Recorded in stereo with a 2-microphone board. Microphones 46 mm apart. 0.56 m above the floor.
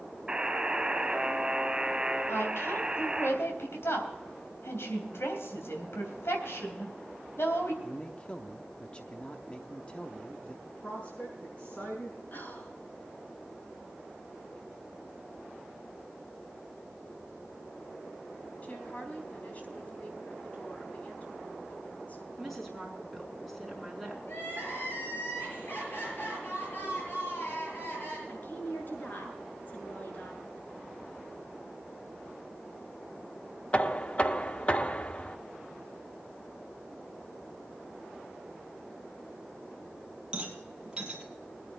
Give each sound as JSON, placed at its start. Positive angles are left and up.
{"t": 0.3, "sound": "a buzzer", "side_deg": -15, "distance_m": 3.0}
{"t": 2.3, "sound": "a woman speaking", "side_deg": 70, "distance_m": 3.5}
{"t": 7.8, "sound": "a man speaking", "side_deg": 25, "distance_m": 0.7}
{"t": 10.7, "sound": "a woman speaking", "side_deg": 40, "distance_m": 5.0}
{"t": 12.3, "sound": "whispering", "side_deg": 55, "distance_m": 8.0}
{"t": 18.6, "sound": "a woman speaking", "side_deg": 35, "distance_m": 3.5}
{"t": 22.4, "sound": "a woman speaking", "side_deg": 10, "distance_m": 4.0}
{"t": 24.2, "sound": "crying", "side_deg": 50, "distance_m": 6.5}
{"t": 28.3, "sound": "a woman speaking", "side_deg": 50, "distance_m": 7.0}
{"t": 33.7, "sound": "knocking", "side_deg": 30, "distance_m": 0.6}
{"t": 40.3, "sound": "a rattle", "side_deg": -20, "distance_m": 2.5}